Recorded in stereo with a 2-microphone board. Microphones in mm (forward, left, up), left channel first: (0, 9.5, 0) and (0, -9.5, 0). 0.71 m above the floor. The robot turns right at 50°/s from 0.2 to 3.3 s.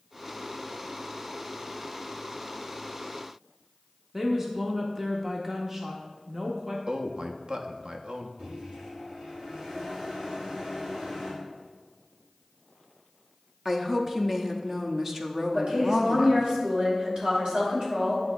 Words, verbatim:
They was blown up there by gunshot. No question. Oh, my button, my own. I hope you may have known Mister Rowan. But Katie's one year of schooling had taught her self-control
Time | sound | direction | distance
4.1 | a woman speaking | 20° right (ahead or behind) | 0.8 m
6.9 | a man speaking | 40° right (ahead or behind) | 0.7 m
8.4 | a microwave | 60° right (ahead or behind) | 3 m
13.7 | a woman speaking | 15° right (ahead or behind) | 0.8 m
15.5 | a woman speaking | 55° right (ahead or behind) | 2.5 m